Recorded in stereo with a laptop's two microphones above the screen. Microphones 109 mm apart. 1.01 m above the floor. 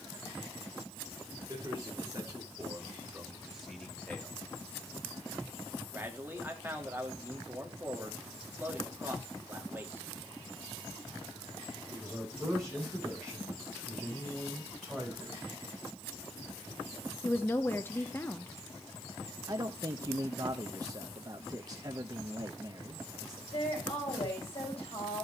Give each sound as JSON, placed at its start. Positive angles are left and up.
{"t": 1.5, "sound": "a man speaking", "side_deg": -30, "distance_m": 2.5}
{"t": 5.9, "sound": "a man speaking", "side_deg": -15, "distance_m": 1.8}
{"t": 11.9, "sound": "a man speaking", "side_deg": 0, "distance_m": 4.0}
{"t": 17.2, "sound": "a woman speaking", "side_deg": 20, "distance_m": 0.6}
{"t": 19.5, "sound": "a man speaking", "side_deg": -35, "distance_m": 0.7}
{"t": 23.5, "sound": "a woman speaking", "side_deg": 60, "distance_m": 5.0}